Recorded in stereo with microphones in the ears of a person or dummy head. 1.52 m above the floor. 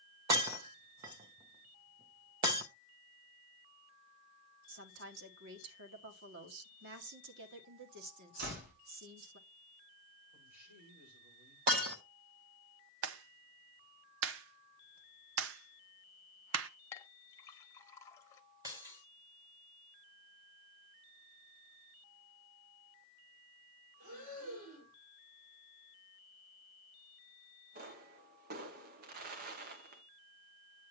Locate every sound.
0.3 s breaking glass: 20° right (ahead or behind), 0.6 m
4.7 s a woman speaking: 65° right (ahead or behind), 2.0 m
8.4 s a door slam: 60° right (ahead or behind), 3 m
10.3 s a man speaking: 50° right (ahead or behind), 6 m
11.7 s breaking glass: 35° right (ahead or behind), 1.1 m
13.0 s a clap: 75° right (ahead or behind), 0.9 m
16.9 s a clink: 10° left (ahead or behind), 1.3 m
18.6 s breaking glass: 20° right (ahead or behind), 3.5 m
24.0 s breathing: 50° right (ahead or behind), 7.5 m
27.8 s a pop: 55° right (ahead or behind), 1.1 m